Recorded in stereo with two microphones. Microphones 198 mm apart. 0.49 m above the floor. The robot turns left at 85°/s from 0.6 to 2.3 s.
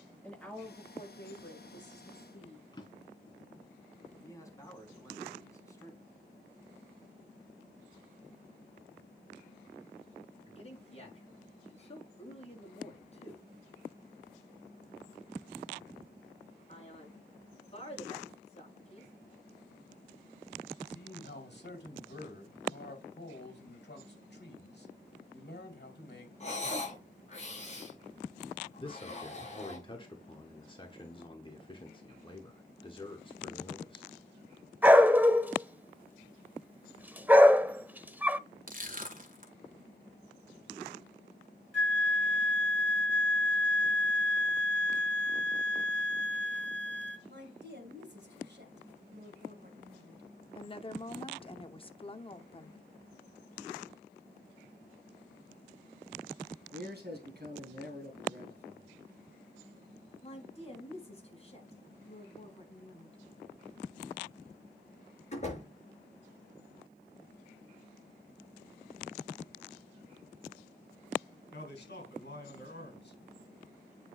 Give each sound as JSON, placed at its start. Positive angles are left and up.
{"t": 0.2, "sound": "a woman speaking", "azimuth_deg": 175, "distance_m": 6.5}
{"t": 2.7, "sound": "a drawer", "side_deg": 20, "distance_m": 2.5}
{"t": 4.2, "sound": "a man speaking", "side_deg": 15, "distance_m": 4.0}
{"t": 10.4, "sound": "a man speaking", "side_deg": 30, "distance_m": 6.5}
{"t": 16.7, "sound": "a man speaking", "side_deg": 30, "distance_m": 6.0}
{"t": 20.9, "sound": "a man speaking", "side_deg": 60, "distance_m": 3.0}
{"t": 26.4, "sound": "breathing", "side_deg": 35, "distance_m": 4.5}
{"t": 28.8, "sound": "a man speaking", "side_deg": 25, "distance_m": 1.3}
{"t": 34.8, "sound": "a dog barking", "side_deg": -10, "distance_m": 0.5}
{"t": 38.7, "sound": "crushing", "side_deg": -45, "distance_m": 1.9}
{"t": 41.7, "sound": "a flute", "side_deg": -70, "distance_m": 0.7}
{"t": 47.3, "sound": "a woman speaking", "side_deg": -60, "distance_m": 2.5}
{"t": 50.5, "sound": "a woman speaking", "side_deg": 25, "distance_m": 0.7}
{"t": 56.7, "sound": "a man speaking", "side_deg": -55, "distance_m": 3.5}
{"t": 60.2, "sound": "a woman speaking", "side_deg": 30, "distance_m": 4.0}
{"t": 65.3, "sound": "a door slam", "side_deg": 35, "distance_m": 5.5}
{"t": 71.5, "sound": "a man speaking", "side_deg": 60, "distance_m": 3.5}